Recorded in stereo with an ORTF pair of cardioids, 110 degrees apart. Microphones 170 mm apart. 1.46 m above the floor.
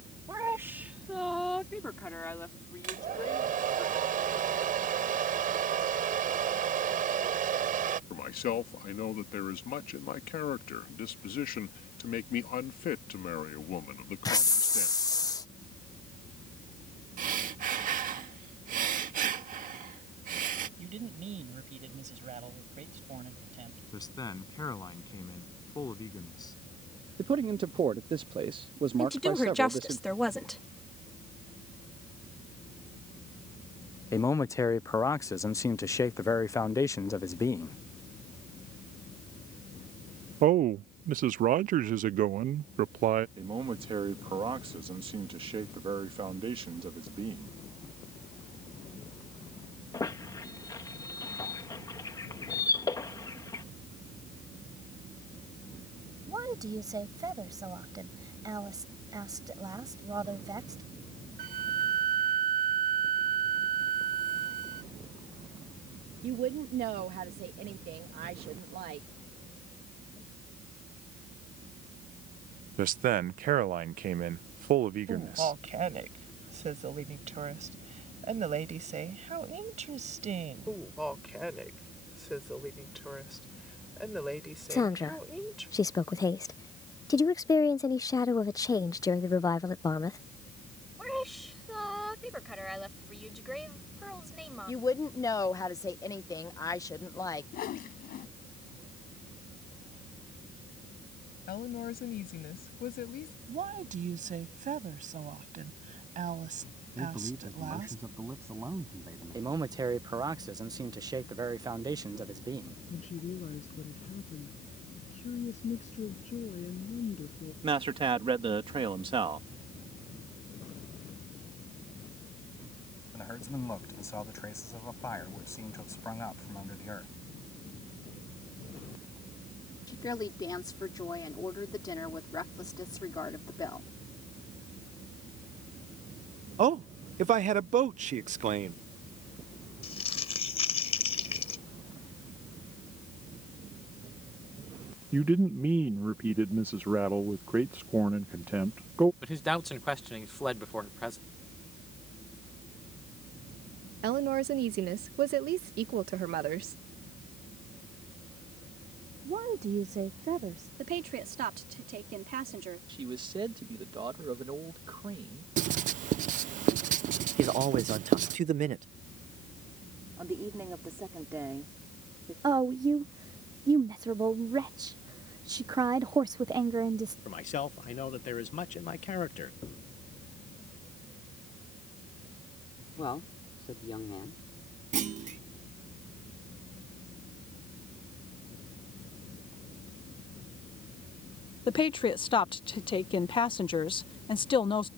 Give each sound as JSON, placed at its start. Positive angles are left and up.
{"t": 0.3, "sound": "a woman speaking", "azimuth_deg": -20}
{"t": 2.8, "sound": "a hair dryer", "azimuth_deg": -55}
{"t": 8.1, "sound": "a man speaking", "azimuth_deg": 60}
{"t": 14.2, "sound": "a hiss", "azimuth_deg": 20}
{"t": 17.2, "sound": "breathing", "azimuth_deg": -55}
{"t": 20.8, "sound": "a man speaking", "azimuth_deg": -45}
{"t": 23.9, "sound": "a man speaking", "azimuth_deg": 25}
{"t": 27.2, "sound": "a man speaking", "azimuth_deg": -30}
{"t": 29.0, "sound": "a woman speaking", "azimuth_deg": 0}
{"t": 34.1, "sound": "a man speaking", "azimuth_deg": 20}
{"t": 40.4, "sound": "a man speaking", "azimuth_deg": -55}
{"t": 43.4, "sound": "a man speaking", "azimuth_deg": -30}
{"t": 49.9, "sound": "a squeak", "azimuth_deg": 20}
{"t": 56.3, "sound": "a woman speaking", "azimuth_deg": -20}
{"t": 61.4, "sound": "a flute", "azimuth_deg": -60}
{"t": 66.2, "sound": "a woman speaking", "azimuth_deg": -70}
{"t": 72.8, "sound": "a man speaking", "azimuth_deg": -60}
{"t": 75.1, "sound": "a woman speaking", "azimuth_deg": -45}
{"t": 80.7, "sound": "a woman speaking", "azimuth_deg": 0}
{"t": 84.7, "sound": "a woman speaking", "azimuth_deg": 20}
{"t": 91.0, "sound": "a woman speaking", "azimuth_deg": 0}
{"t": 94.7, "sound": "a woman speaking", "azimuth_deg": 20}
{"t": 97.5, "sound": "a whoosh", "azimuth_deg": 60}
{"t": 101.5, "sound": "a woman speaking", "azimuth_deg": 65}
{"t": 103.5, "sound": "a woman speaking", "azimuth_deg": -50}
{"t": 107.0, "sound": "a man speaking", "azimuth_deg": -15}
{"t": 109.3, "sound": "a man speaking", "azimuth_deg": -20}
{"t": 112.9, "sound": "a woman speaking", "azimuth_deg": 45}
{"t": 117.6, "sound": "a man speaking", "azimuth_deg": -30}
{"t": 123.1, "sound": "a man speaking", "azimuth_deg": 15}
{"t": 129.9, "sound": "a woman speaking", "azimuth_deg": 25}
{"t": 136.6, "sound": "a man speaking", "azimuth_deg": -45}
{"t": 139.8, "sound": "crumpling", "azimuth_deg": 35}
{"t": 145.1, "sound": "a man speaking", "azimuth_deg": -10}
{"t": 149.2, "sound": "a man speaking", "azimuth_deg": 0}
{"t": 154.0, "sound": "a woman speaking", "azimuth_deg": -70}
{"t": 159.2, "sound": "a woman speaking", "azimuth_deg": -45}
{"t": 160.8, "sound": "a woman speaking", "azimuth_deg": -60}
{"t": 162.9, "sound": "a man speaking", "azimuth_deg": -30}
{"t": 165.6, "sound": "writing", "azimuth_deg": -50}
{"t": 167.4, "sound": "a man speaking", "azimuth_deg": -45}
{"t": 170.2, "sound": "a woman speaking", "azimuth_deg": -15}
{"t": 172.4, "sound": "a woman speaking", "azimuth_deg": -25}
{"t": 177.2, "sound": "a man speaking", "azimuth_deg": 50}
{"t": 179.6, "sound": "a thud", "azimuth_deg": 30}
{"t": 183.0, "sound": "a man speaking", "azimuth_deg": 30}
{"t": 184.9, "sound": "a clunk", "azimuth_deg": -50}
{"t": 191.7, "sound": "a woman speaking", "azimuth_deg": 30}